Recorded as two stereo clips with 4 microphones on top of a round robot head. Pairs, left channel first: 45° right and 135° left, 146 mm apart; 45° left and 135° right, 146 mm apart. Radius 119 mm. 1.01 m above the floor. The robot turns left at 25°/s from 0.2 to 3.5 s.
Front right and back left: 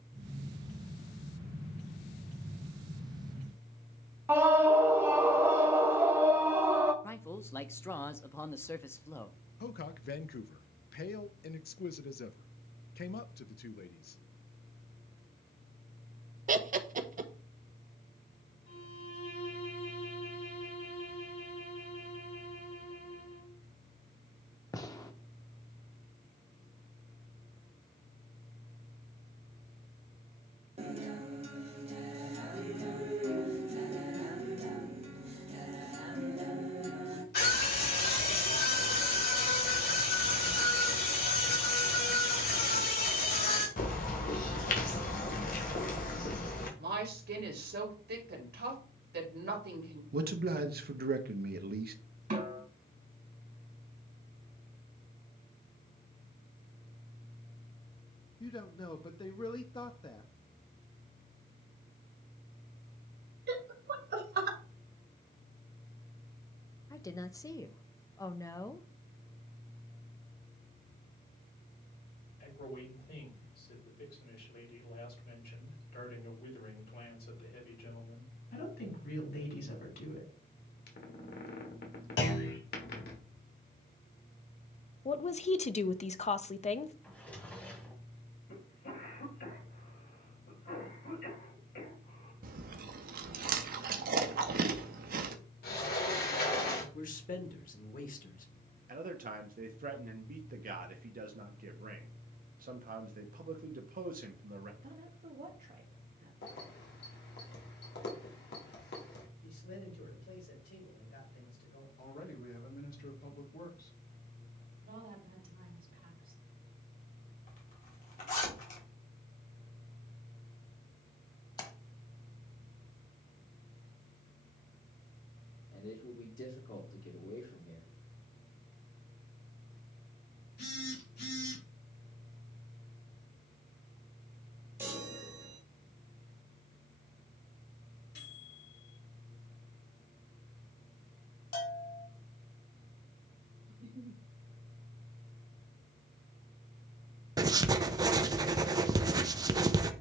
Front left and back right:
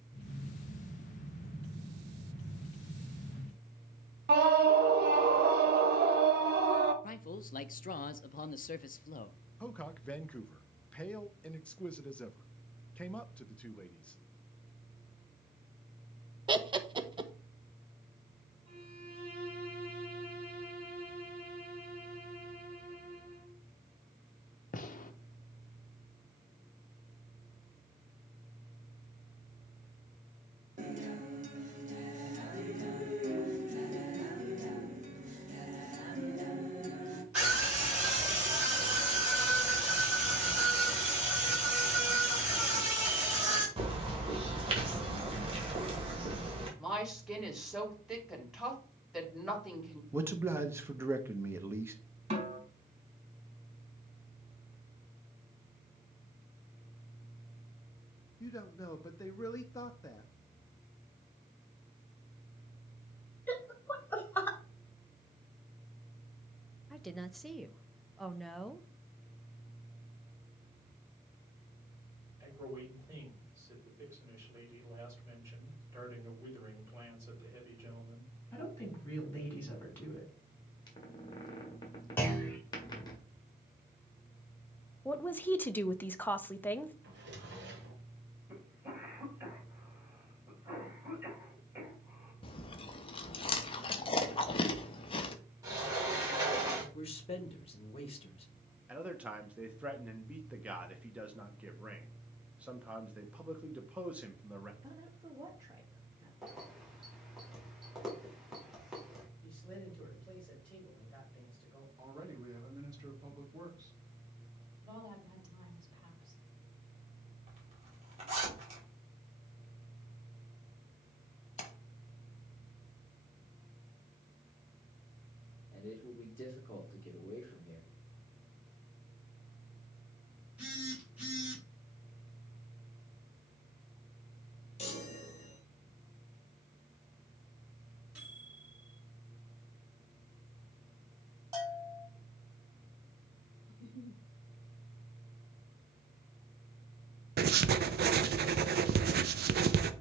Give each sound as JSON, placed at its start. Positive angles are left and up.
{"t": 4.3, "sound": "a scream", "azimuth_deg": -145, "distance_m": 0.8}
{"t": 7.0, "sound": "a man speaking", "azimuth_deg": 30, "distance_m": 0.5}
{"t": 9.6, "sound": "a man speaking", "azimuth_deg": -40, "distance_m": 0.6}
{"t": 16.5, "sound": "laughter", "azimuth_deg": 165, "distance_m": 0.9}
{"t": 18.7, "sound": "a violin", "azimuth_deg": -35, "distance_m": 4.0}
{"t": 24.7, "sound": "a gunshot", "azimuth_deg": 20, "distance_m": 0.8}
{"t": 30.8, "sound": "a guitar", "azimuth_deg": -175, "distance_m": 1.6}
{"t": 37.3, "sound": "a scream", "azimuth_deg": -55, "distance_m": 5.5}
{"t": 43.8, "sound": "a bird", "azimuth_deg": -80, "distance_m": 1.2}
{"t": 46.8, "sound": "a woman speaking", "azimuth_deg": 135, "distance_m": 2.5}
{"t": 50.1, "sound": "a man speaking", "azimuth_deg": 150, "distance_m": 1.0}
{"t": 52.3, "sound": "a snare drum", "azimuth_deg": 175, "distance_m": 3.5}
{"t": 58.4, "sound": "a man speaking", "azimuth_deg": -10, "distance_m": 0.7}
{"t": 63.5, "sound": "laughter", "azimuth_deg": 120, "distance_m": 1.5}
{"t": 66.9, "sound": "a woman speaking", "azimuth_deg": -45, "distance_m": 0.7}
{"t": 72.4, "sound": "a man speaking", "azimuth_deg": -65, "distance_m": 4.0}
{"t": 78.5, "sound": "a woman speaking", "azimuth_deg": -30, "distance_m": 4.5}
{"t": 80.9, "sound": "a squeak", "azimuth_deg": -20, "distance_m": 1.6}
{"t": 82.2, "sound": "a clunk", "azimuth_deg": -35, "distance_m": 1.8}
{"t": 85.0, "sound": "a woman speaking", "azimuth_deg": -30, "distance_m": 0.7}
{"t": 87.0, "sound": "a drawer", "azimuth_deg": -125, "distance_m": 1.7}
{"t": 88.5, "sound": "a cough", "azimuth_deg": -60, "distance_m": 5.0}
{"t": 92.4, "sound": "chewing", "azimuth_deg": 100, "distance_m": 0.6}
{"t": 95.6, "sound": "a sliding door", "azimuth_deg": -65, "distance_m": 2.5}
{"t": 96.9, "sound": "a man speaking", "azimuth_deg": -10, "distance_m": 1.2}
{"t": 98.9, "sound": "a man speaking", "azimuth_deg": 145, "distance_m": 1.0}
{"t": 104.8, "sound": "a woman speaking", "azimuth_deg": 165, "distance_m": 2.5}
{"t": 106.4, "sound": "keys jangling", "azimuth_deg": -50, "distance_m": 2.0}
{"t": 109.4, "sound": "a man speaking", "azimuth_deg": -40, "distance_m": 4.5}
{"t": 112.0, "sound": "a man speaking", "azimuth_deg": -70, "distance_m": 2.5}
{"t": 114.8, "sound": "a woman speaking", "azimuth_deg": 160, "distance_m": 3.0}
{"t": 117.5, "sound": "a zipper", "azimuth_deg": -85, "distance_m": 2.5}
{"t": 121.6, "sound": "a splash", "azimuth_deg": 15, "distance_m": 1.3}
{"t": 125.7, "sound": "a man speaking", "azimuth_deg": -30, "distance_m": 1.6}
{"t": 130.6, "sound": "a phone buzzing", "azimuth_deg": -55, "distance_m": 4.0}
{"t": 134.8, "sound": "a chime", "azimuth_deg": 65, "distance_m": 0.7}
{"t": 138.2, "sound": "a microwave", "azimuth_deg": -55, "distance_m": 5.5}
{"t": 141.5, "sound": "a bell", "azimuth_deg": -65, "distance_m": 1.3}
{"t": 143.7, "sound": "a giggle", "azimuth_deg": -175, "distance_m": 2.5}
{"t": 147.4, "sound": "writing", "azimuth_deg": -155, "distance_m": 0.5}